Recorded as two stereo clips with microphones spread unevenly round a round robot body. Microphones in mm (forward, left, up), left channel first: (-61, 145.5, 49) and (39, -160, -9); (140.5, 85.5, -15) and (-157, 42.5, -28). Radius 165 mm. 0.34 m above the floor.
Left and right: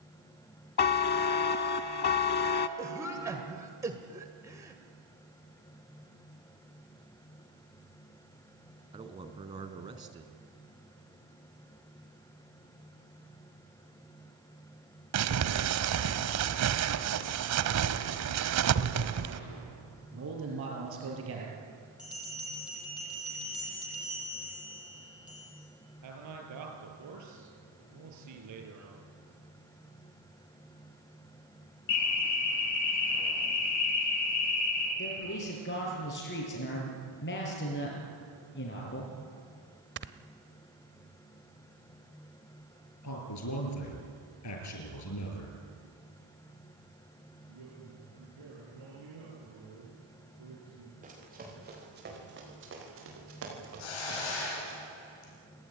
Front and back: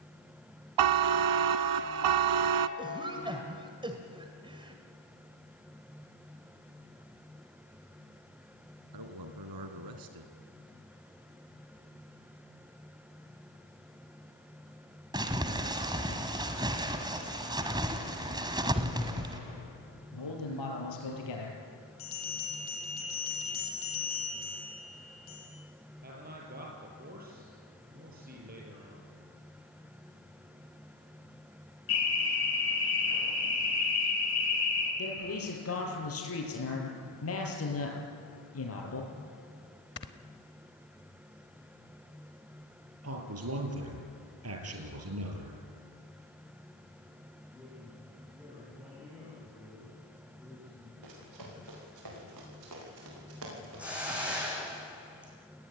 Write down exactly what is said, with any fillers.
don't want Bernard arrested. Mold and model must go together. Haven't I got the horse? We'll see later on. Their police have gone from the streets and are massed in the inaudible. Pop was one thing, action was another.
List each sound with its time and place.
0.8 s a buzzer: 170° left, 1.0 m
2.8 s a cough: 120° right, 1.6 m
8.9 s a man speaking: 145° right, 3 m
15.1 s crumpling: 95° right, 1.4 m
20.1 s a man speaking: 20° right, 6.5 m
22.0 s a bell: 15° left, 7.5 m
26.0 s a man speaking: 105° right, 6.5 m
31.9 s an alarm: 50° left, 7 m
35.0 s a man speaking: 50° left, 7.5 m
40.0 s snoring: 45° right, 1.0 m
43.0 s a man speaking: 150° left, 6 m
47.5 s a man speaking: 85° right, 9 m
51.0 s running footsteps: 140° right, 9.5 m; by 54.8 s 105° right, 8 m
53.8 s a hiss: 100° left, 9 m